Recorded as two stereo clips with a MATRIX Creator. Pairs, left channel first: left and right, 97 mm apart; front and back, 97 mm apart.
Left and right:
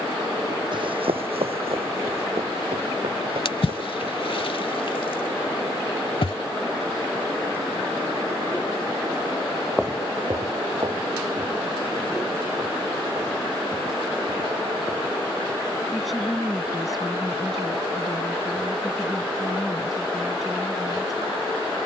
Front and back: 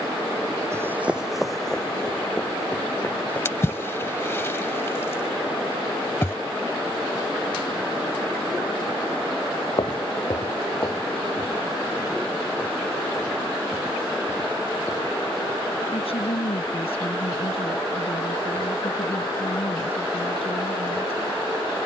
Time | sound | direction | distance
0.7 | running footsteps | 120° right | ?
3.5 | a splash | 65° left | ?
9.8 | footsteps | 5° right | ?
15.9 | a woman speaking | straight ahead | ?